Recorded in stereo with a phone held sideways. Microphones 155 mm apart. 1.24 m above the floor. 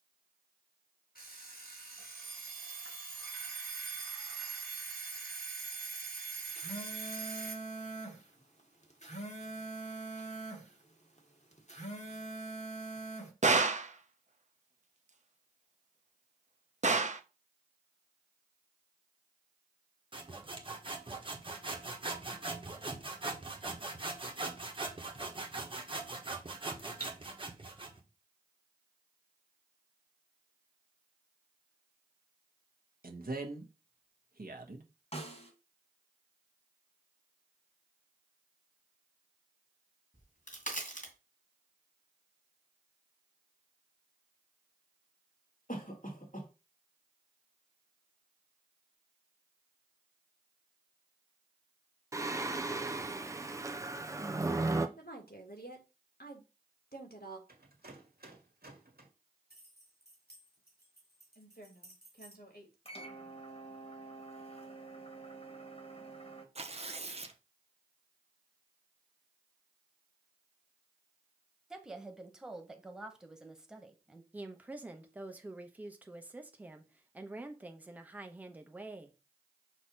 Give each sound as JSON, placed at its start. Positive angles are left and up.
{"t": 1.1, "sound": "an alarm clock", "side_deg": 75, "distance_m": 4.0}
{"t": 6.5, "sound": "a phone buzzing", "side_deg": 50, "distance_m": 1.3}
{"t": 13.4, "sound": "a gunshot", "side_deg": -50, "distance_m": 0.7}
{"t": 20.1, "sound": "sawing", "side_deg": -35, "distance_m": 1.3}
{"t": 27.0, "sound": "cutlery clinking", "side_deg": 70, "distance_m": 2.5}
{"t": 33.0, "sound": "a man speaking", "side_deg": -70, "distance_m": 1.2}
{"t": 35.1, "sound": "a snare drum", "side_deg": 40, "distance_m": 1.6}
{"t": 40.1, "sound": "a crack", "side_deg": 60, "distance_m": 2.0}
{"t": 45.7, "sound": "a cough", "side_deg": 60, "distance_m": 2.5}
{"t": 52.1, "sound": "singing", "side_deg": -20, "distance_m": 0.6}
{"t": 55.0, "sound": "a woman speaking", "side_deg": 85, "distance_m": 1.6}
{"t": 57.5, "sound": "a rattle", "side_deg": -80, "distance_m": 1.8}
{"t": 59.5, "sound": "keys jangling", "side_deg": 80, "distance_m": 2.5}
{"t": 61.4, "sound": "a woman speaking", "side_deg": 85, "distance_m": 2.0}
{"t": 62.9, "sound": "a microwave", "side_deg": 40, "distance_m": 1.1}
{"t": 66.5, "sound": "tearing paper", "side_deg": -40, "distance_m": 0.7}
{"t": 71.7, "sound": "a woman speaking", "side_deg": -5, "distance_m": 1.2}
{"t": 74.3, "sound": "a woman speaking", "side_deg": -10, "distance_m": 0.9}